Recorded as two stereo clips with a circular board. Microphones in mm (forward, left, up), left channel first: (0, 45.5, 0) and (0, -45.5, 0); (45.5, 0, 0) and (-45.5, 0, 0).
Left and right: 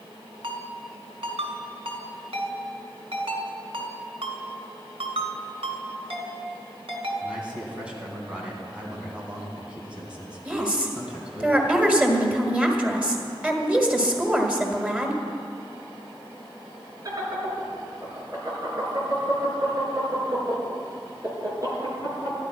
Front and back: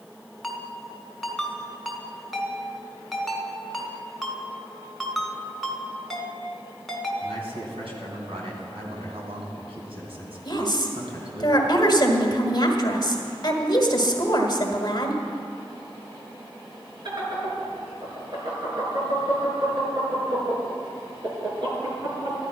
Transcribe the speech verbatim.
When I see a fresh Berlin Rhine, I wonder how long it will keep its innocence. Yes, there are ever so many coming after us. At least a score, said the lad.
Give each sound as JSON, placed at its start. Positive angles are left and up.
{"t": 0.4, "sound": "a ringtone", "azimuth_deg": -90, "distance_m": 2.0}
{"t": 7.2, "sound": "a man speaking", "azimuth_deg": -170, "distance_m": 3.0}
{"t": 10.4, "sound": "a woman speaking", "azimuth_deg": -20, "distance_m": 1.7}
{"t": 17.1, "sound": "laughter", "azimuth_deg": -140, "distance_m": 5.0}